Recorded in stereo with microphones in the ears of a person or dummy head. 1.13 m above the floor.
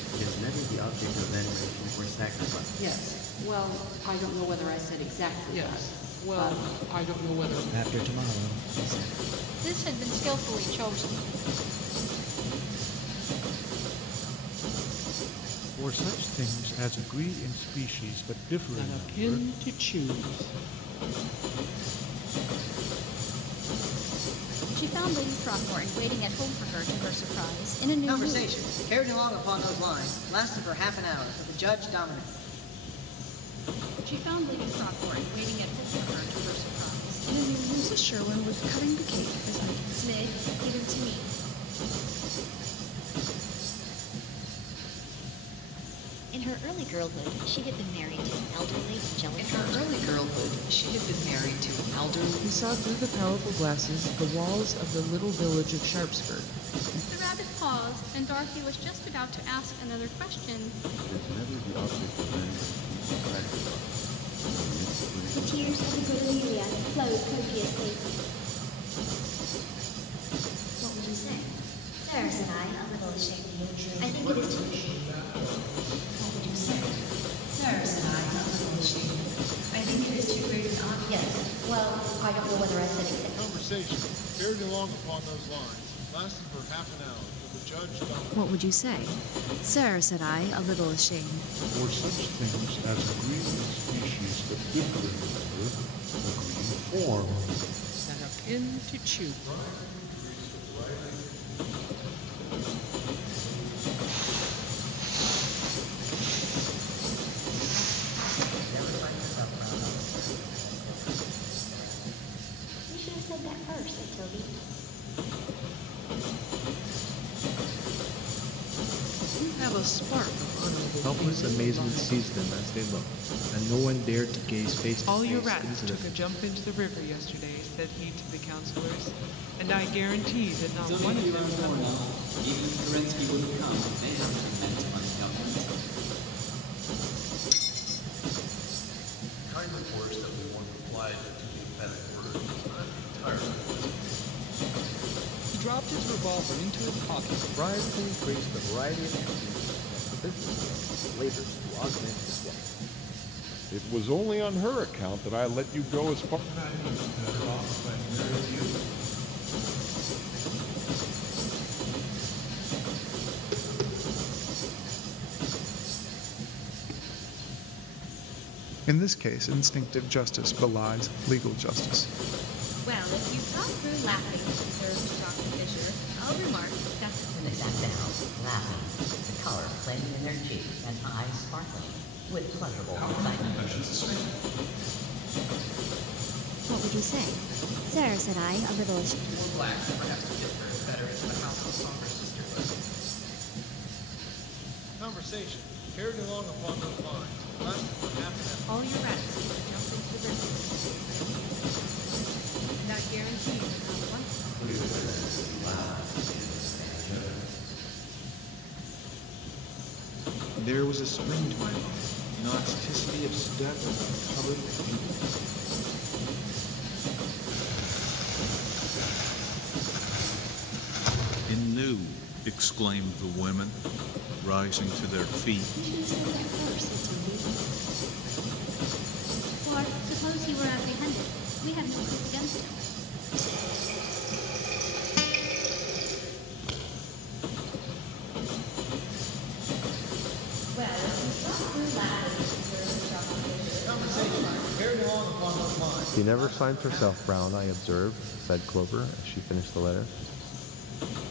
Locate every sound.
0.1 s a man speaking: 70° left (ahead or behind), 3.5 m
2.8 s a woman speaking: 55° left (ahead or behind), 3 m
5.5 s a woman speaking: 65° left (ahead or behind), 3.5 m
7.7 s a man speaking: 45° right (ahead or behind), 0.7 m
9.6 s a woman speaking: 5° right (ahead or behind), 2 m
15.8 s a man speaking: 5° left (ahead or behind), 0.7 m
18.7 s a woman speaking: 35° left (ahead or behind), 0.8 m
24.8 s a woman speaking: 10° left (ahead or behind), 0.8 m
28.1 s a man speaking: 80° left, 2.5 m
34.1 s a woman speaking: 85° right, 2 m
37.8 s a woman speaking: 60° left (ahead or behind), 0.6 m
39.9 s a woman speaking: 70° right (ahead or behind), 2.5 m
46.3 s a woman speaking: 35° left (ahead or behind), 1.2 m
49.4 s a woman speaking: 75° left (ahead or behind), 4 m
52.4 s a woman speaking: 20° right (ahead or behind), 0.7 m
57.1 s a woman speaking: 55° left (ahead or behind), 1.6 m
61.0 s a man speaking: 20° left (ahead or behind), 1.7 m
65.3 s a woman speaking: 30° left (ahead or behind), 2.5 m
70.8 s a woman speaking: 65° left (ahead or behind), 5.5 m
73.6 s a woman speaking: 40° right (ahead or behind), 4 m
76.2 s a woman speaking: 60° left (ahead or behind), 8 m
81.1 s a woman speaking: 40° right (ahead or behind), 7 m
83.4 s a man speaking: 30° left (ahead or behind), 1.5 m
88.3 s a woman speaking: 65° left (ahead or behind), 0.6 m
91.7 s a man speaking: 30° right (ahead or behind), 2 m
98.0 s a woman speaking: 45° right (ahead or behind), 0.6 m
99.4 s a man speaking: 85° left, 6 m
104.1 s footsteps: 5° right (ahead or behind), 3 m; by 108.5 s 55° right (ahead or behind), 3.5 m
108.6 s a man speaking: 65° right (ahead or behind), 5.5 m
112.9 s a woman speaking: 10° left (ahead or behind), 4.5 m
119.2 s a woman speaking: 55° left (ahead or behind), 1.3 m
121.0 s a man speaking: centre (ahead or behind), 1.2 m
125.1 s a woman speaking: 70° left (ahead or behind), 1.3 m
130.8 s a man speaking: 65° right (ahead or behind), 3.5 m
137.5 s a bell: 55° left (ahead or behind), 1.3 m
139.4 s a man speaking: 85° left, 6 m
145.5 s a man speaking: 35° left (ahead or behind), 0.8 m
147.6 s a man speaking: 15° left (ahead or behind), 1.5 m
153.7 s a man speaking: centre (ahead or behind), 0.6 m
156.5 s a man speaking: 15° left (ahead or behind), 6.5 m
163.3 s tapping: 40° right (ahead or behind), 3 m
168.9 s a man speaking: 65° left (ahead or behind), 0.6 m
172.8 s a woman speaking: 80° left, 2.5 m
177.3 s a man speaking: 20° left (ahead or behind), 5 m
182.9 s a man speaking: 75° left (ahead or behind), 8.5 m
186.7 s a woman speaking: 45° right (ahead or behind), 0.6 m
189.2 s a man speaking: 85° left, 6 m
195.0 s a man speaking: centre (ahead or behind), 1.7 m
198.7 s a woman speaking: 70° left (ahead or behind), 2 m
204.3 s a man speaking: 50° left (ahead or behind), 8 m
210.5 s a man speaking: 40° left (ahead or behind), 1.9 m
217.5 s crumpling: 55° left (ahead or behind), 4.5 m
221.5 s a man speaking: 65° left (ahead or behind), 1.1 m
225.8 s a woman speaking: 50° right (ahead or behind), 4 m
229.7 s a woman speaking: 65° left (ahead or behind), 1.8 m
233.4 s a running tap: 35° right (ahead or behind), 4.5 m
235.2 s a guitar: 75° left (ahead or behind), 1.4 m
236.5 s scissors: 5° left (ahead or behind), 6 m
240.7 s a woman speaking: 20° right (ahead or behind), 6 m
243.9 s a man speaking: 40° right (ahead or behind), 5.5 m
246.2 s a man speaking: 85° left, 0.5 m